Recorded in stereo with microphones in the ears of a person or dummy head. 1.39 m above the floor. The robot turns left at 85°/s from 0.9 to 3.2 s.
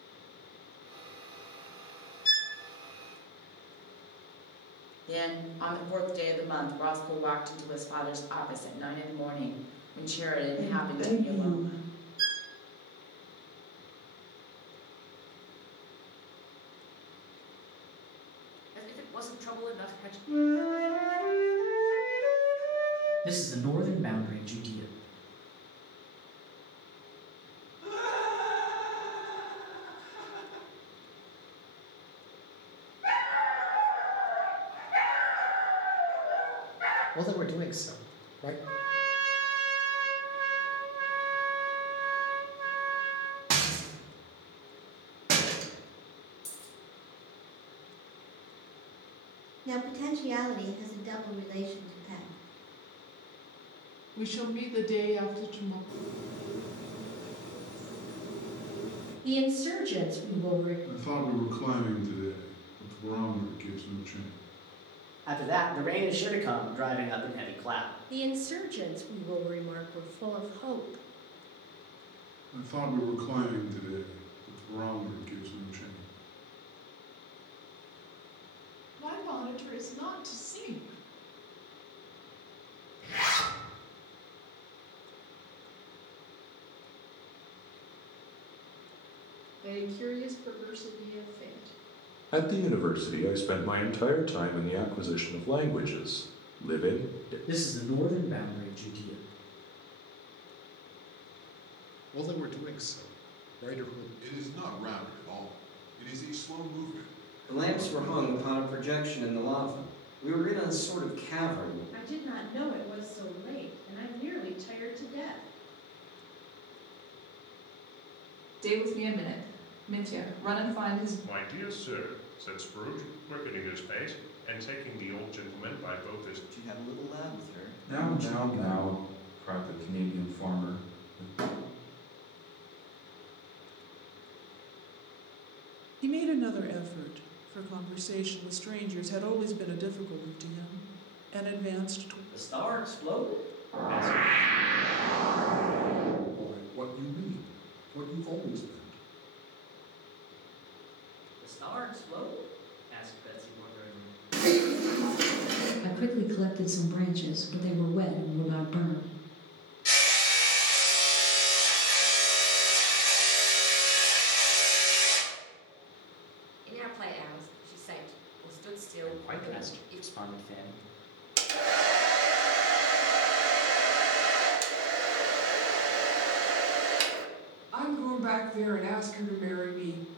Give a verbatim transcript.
Then, on the fourth day of the month, Roscoe walked into his father's office at nine in the morning, when Sheridan happened to be alone. As if it wasn't trouble enough, This is the northern boundary of Judea. Well, then we're doing so, right? Now, potentiality has a double relation to that. We shall meet the day after tomorrow. The insurgents we will... I thought we were climbing today, but the barometer gives no change. After that, the rain is sure to come, driving up in heavy cloud. The insurgents, we will remark, were full of hope. I thought we were climbing today, but the barometer gives no change. My monitor is not to see. A curious perversity of fate. At the university, I spent my entire time in the acquisition of languages, living... This is the northern boundary of Judea. Well, then we're doing so. Right or wrong? It is not round at all. It is a slow movement. The lamps were hung upon a projection in the lava. We were in a sort of cavern. I did not know it was so late, and I'm nearly tired to death. Stay with me a minute. Mithya, run and find his... My dear sir, said Scrooge, quickening his pace, and taking the old gentleman by both his... She had a little lad with her. Now, now, now, cried the Canadian farmer. He made another effort, for conversation with strangers had always been a difficulty to him, and advanced to... The star exploded? Boy, what you mean? What you've always been. The star exploded? Asked Betsy wonderingly. I quickly collected some branches, but they were wet and were about burned. In our play hours, she sat or stood still. Quite the best, responded Fanny. I'm going back there and ask her to marry me.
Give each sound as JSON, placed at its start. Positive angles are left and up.
{"t": 2.2, "sound": "a violin", "side_deg": 35, "distance_m": 0.9}
{"t": 5.1, "sound": "a woman speaking", "side_deg": 70, "distance_m": 0.9}
{"t": 10.6, "sound": "a woman speaking", "side_deg": 80, "distance_m": 1.7}
{"t": 12.2, "sound": "a violin", "side_deg": -35, "distance_m": 1.6}
{"t": 18.8, "sound": "a man speaking", "side_deg": 70, "distance_m": 0.8}
{"t": 20.3, "sound": "a flute", "side_deg": 70, "distance_m": 1.6}
{"t": 23.2, "sound": "a man speaking", "side_deg": -5, "distance_m": 1.2}
{"t": 27.8, "sound": "laughter", "side_deg": 70, "distance_m": 2.0}
{"t": 33.0, "sound": "a dog barking", "side_deg": 60, "distance_m": 1.6}
{"t": 37.1, "sound": "a man speaking", "side_deg": 30, "distance_m": 0.5}
{"t": 38.6, "sound": "a trumpet", "side_deg": -30, "distance_m": 0.9}
{"t": 43.5, "sound": "a rattle", "side_deg": -55, "distance_m": 0.8}
{"t": 46.5, "sound": "a dropped coin", "side_deg": 65, "distance_m": 1.8}
{"t": 49.6, "sound": "a woman speaking", "side_deg": -50, "distance_m": 1.1}
{"t": 54.2, "sound": "a woman speaking", "side_deg": 40, "distance_m": 1.1}
{"t": 55.9, "sound": "a bird", "side_deg": 70, "distance_m": 2.0}
{"t": 59.2, "sound": "a woman speaking", "side_deg": -35, "distance_m": 1.8}
{"t": 60.9, "sound": "a man speaking", "side_deg": 55, "distance_m": 1.5}
{"t": 65.3, "sound": "a man speaking", "side_deg": -20, "distance_m": 1.0}
{"t": 68.1, "sound": "a woman speaking", "side_deg": -50, "distance_m": 0.6}
{"t": 72.5, "sound": "a man speaking", "side_deg": -50, "distance_m": 1.1}
{"t": 79.0, "sound": "a woman speaking", "side_deg": 50, "distance_m": 1.3}
{"t": 83.0, "sound": "a zipper", "side_deg": 55, "distance_m": 1.0}
{"t": 89.6, "sound": "a woman speaking", "side_deg": -50, "distance_m": 1.3}
{"t": 92.3, "sound": "a man speaking", "side_deg": 25, "distance_m": 0.6}
{"t": 97.5, "sound": "a man speaking", "side_deg": 60, "distance_m": 0.6}
{"t": 102.1, "sound": "a man speaking", "side_deg": 50, "distance_m": 0.5}
{"t": 104.2, "sound": "a man speaking", "side_deg": -60, "distance_m": 0.8}
{"t": 107.5, "sound": "a man speaking", "side_deg": 80, "distance_m": 1.8}
{"t": 111.9, "sound": "a woman speaking", "side_deg": 65, "distance_m": 1.3}
{"t": 118.6, "sound": "a woman speaking", "side_deg": -30, "distance_m": 1.2}
{"t": 121.2, "sound": "a man speaking", "side_deg": 30, "distance_m": 0.8}
{"t": 126.5, "sound": "a man speaking", "side_deg": 40, "distance_m": 0.6}
{"t": 127.9, "sound": "a man speaking", "side_deg": 75, "distance_m": 1.8}
{"t": 131.4, "sound": "a thud", "side_deg": -60, "distance_m": 1.7}
{"t": 136.0, "sound": "a woman speaking", "side_deg": -75, "distance_m": 0.5}
{"t": 142.3, "sound": "a man speaking", "side_deg": 65, "distance_m": 1.8}
{"t": 143.7, "sound": "a whoosh", "side_deg": -45, "distance_m": 0.9}
{"t": 146.3, "sound": "a man speaking", "side_deg": -45, "distance_m": 0.9}
{"t": 151.4, "sound": "a man speaking", "side_deg": -55, "distance_m": 1.2}
{"t": 154.3, "sound": "typing on a keyboard", "side_deg": -75, "distance_m": 0.9}
{"t": 155.8, "sound": "a woman speaking", "side_deg": 50, "distance_m": 1.4}
{"t": 159.8, "sound": "hammering", "side_deg": 85, "distance_m": 2.0}
{"t": 166.7, "sound": "a woman speaking", "side_deg": -85, "distance_m": 1.1}
{"t": 169.1, "sound": "a man speaking", "side_deg": 55, "distance_m": 0.7}
{"t": 171.4, "sound": "a hair dryer", "side_deg": -75, "distance_m": 0.6}
{"t": 177.7, "sound": "a woman speaking", "side_deg": -65, "distance_m": 1.5}